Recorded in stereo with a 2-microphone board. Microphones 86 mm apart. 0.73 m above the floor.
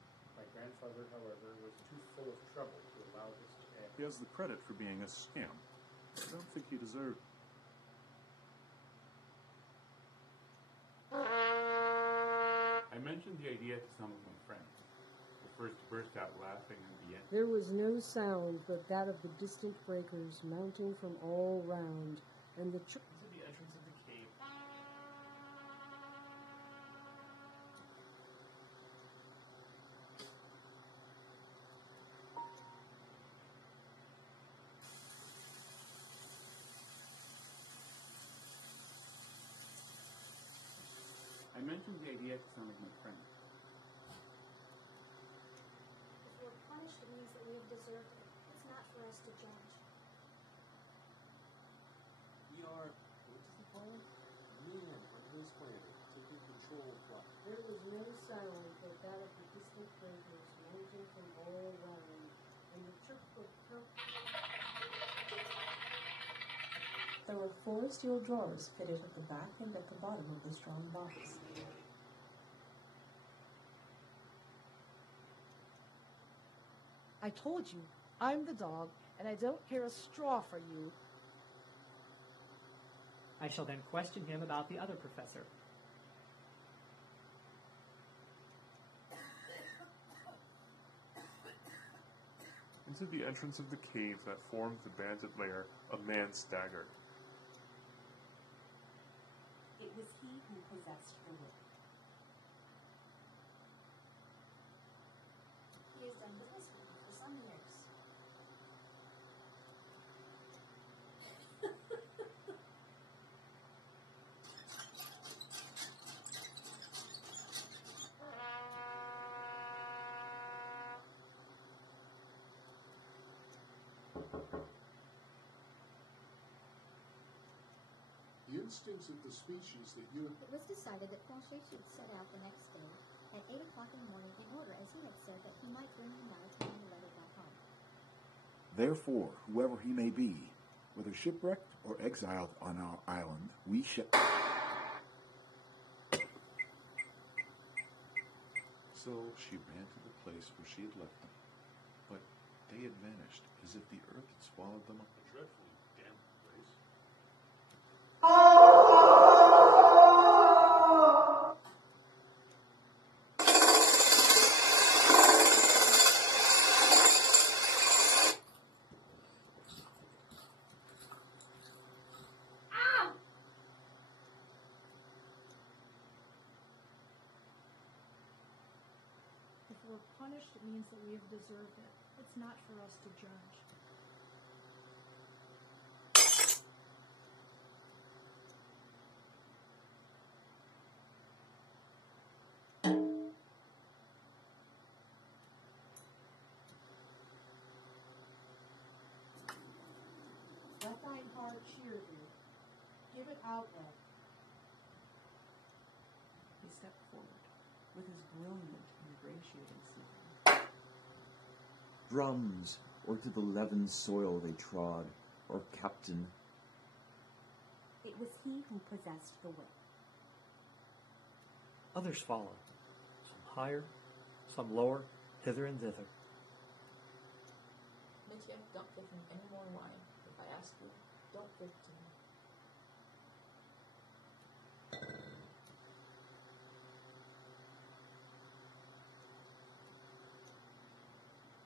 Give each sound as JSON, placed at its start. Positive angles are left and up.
{"t": 0.4, "sound": "a man speaking", "side_deg": 50, "distance_m": 3.0}
{"t": 4.0, "sound": "a man speaking", "side_deg": -40, "distance_m": 0.7}
{"t": 6.2, "sound": "chewing", "side_deg": 55, "distance_m": 4.5}
{"t": 11.1, "sound": "a trumpet", "side_deg": 70, "distance_m": 1.1}
{"t": 12.9, "sound": "a man speaking", "side_deg": -15, "distance_m": 2.0}
{"t": 17.3, "sound": "a woman speaking", "side_deg": -45, "distance_m": 0.6}
{"t": 23.1, "sound": "a man speaking", "side_deg": 35, "distance_m": 4.0}
{"t": 24.4, "sound": "a trumpet", "side_deg": 75, "distance_m": 1.8}
{"t": 30.2, "sound": "a snare drum", "side_deg": 45, "distance_m": 3.5}
{"t": 32.4, "sound": "a piano", "side_deg": 50, "distance_m": 0.8}
{"t": 34.8, "sound": "frying", "side_deg": 45, "distance_m": 4.5}
{"t": 41.5, "sound": "a man speaking", "side_deg": -35, "distance_m": 1.0}
{"t": 44.0, "sound": "a whoosh", "side_deg": 85, "distance_m": 4.0}
{"t": 46.2, "sound": "a woman speaking", "side_deg": 50, "distance_m": 3.0}
{"t": 52.5, "sound": "a man speaking", "side_deg": 55, "distance_m": 1.6}
{"t": 57.4, "sound": "a woman speaking", "side_deg": 45, "distance_m": 4.0}
{"t": 64.0, "sound": "typing on a keyboard", "side_deg": 15, "distance_m": 1.4}
{"t": 67.3, "sound": "a woman speaking", "side_deg": -40, "distance_m": 1.4}
{"t": 71.1, "sound": "a drawer", "side_deg": 0, "distance_m": 2.0}
{"t": 77.2, "sound": "a woman speaking", "side_deg": 5, "distance_m": 0.5}
{"t": 83.4, "sound": "a man speaking", "side_deg": 20, "distance_m": 0.7}
{"t": 89.1, "sound": "a cough", "side_deg": 50, "distance_m": 3.5}
{"t": 92.9, "sound": "a man speaking", "side_deg": 35, "distance_m": 0.7}
{"t": 99.8, "sound": "a woman speaking", "side_deg": 60, "distance_m": 2.0}
{"t": 106.0, "sound": "a woman speaking", "side_deg": -30, "distance_m": 3.5}
{"t": 111.2, "sound": "a giggle", "side_deg": 80, "distance_m": 2.5}
{"t": 114.4, "sound": "a squeak", "side_deg": -55, "distance_m": 1.0}
{"t": 118.2, "sound": "a trumpet", "side_deg": 70, "distance_m": 1.2}
{"t": 124.2, "sound": "knocking", "side_deg": 55, "distance_m": 2.5}
{"t": 128.5, "sound": "a man speaking", "side_deg": -60, "distance_m": 1.6}
{"t": 130.4, "sound": "a woman speaking", "side_deg": 50, "distance_m": 1.1}
{"t": 136.6, "sound": "a rattle", "side_deg": -45, "distance_m": 1.5}
{"t": 138.7, "sound": "a man speaking", "side_deg": -25, "distance_m": 0.6}
{"t": 144.1, "sound": "a clap", "side_deg": -50, "distance_m": 1.2}
{"t": 146.1, "sound": "an alarm", "side_deg": 20, "distance_m": 0.8}
{"t": 148.9, "sound": "a man speaking", "side_deg": -10, "distance_m": 0.9}
{"t": 155.2, "sound": "a man speaking", "side_deg": -5, "distance_m": 2.5}
{"t": 158.2, "sound": "a scream", "side_deg": -35, "distance_m": 0.5}
{"t": 161.6, "sound": "a pop", "side_deg": 70, "distance_m": 4.5}
{"t": 163.4, "sound": "hammering", "side_deg": -45, "distance_m": 1.1}
{"t": 168.4, "sound": "chewing", "side_deg": 80, "distance_m": 3.5}
{"t": 172.7, "sound": "a shout", "side_deg": 20, "distance_m": 3.0}
{"t": 179.7, "sound": "a woman speaking", "side_deg": 20, "distance_m": 1.1}
{"t": 186.2, "sound": "breaking glass", "side_deg": 10, "distance_m": 0.7}
{"t": 192.8, "sound": "a snare drum", "side_deg": 70, "distance_m": 3.0}
{"t": 196.0, "sound": "a clink", "side_deg": 80, "distance_m": 4.0}
{"t": 199.4, "sound": "a pop", "side_deg": 5, "distance_m": 0.8}
{"t": 200.8, "sound": "a woman speaking", "side_deg": 75, "distance_m": 3.5}
{"t": 206.6, "sound": "a woman speaking", "side_deg": -20, "distance_m": 1.1}
{"t": 210.5, "sound": "a clap", "side_deg": -50, "distance_m": 1.1}
{"t": 212.1, "sound": "a man speaking", "side_deg": 40, "distance_m": 0.6}
{"t": 218.0, "sound": "a woman speaking", "side_deg": -35, "distance_m": 0.9}
{"t": 221.9, "sound": "a man speaking", "side_deg": 20, "distance_m": 0.6}
{"t": 228.3, "sound": "a woman speaking", "side_deg": 65, "distance_m": 2.5}
{"t": 234.9, "sound": "a clink", "side_deg": 75, "distance_m": 3.0}